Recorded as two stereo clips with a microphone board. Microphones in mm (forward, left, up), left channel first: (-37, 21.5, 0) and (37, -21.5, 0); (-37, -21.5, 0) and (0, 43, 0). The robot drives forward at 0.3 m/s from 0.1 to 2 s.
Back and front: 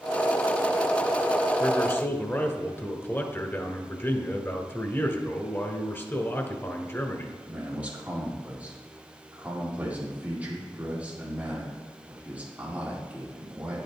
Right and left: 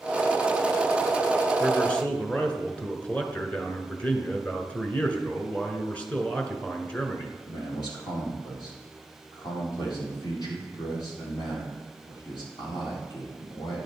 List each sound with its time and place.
1.6 s a man speaking: 175° right, 1.2 m
7.5 s a man speaking: 105° right, 4 m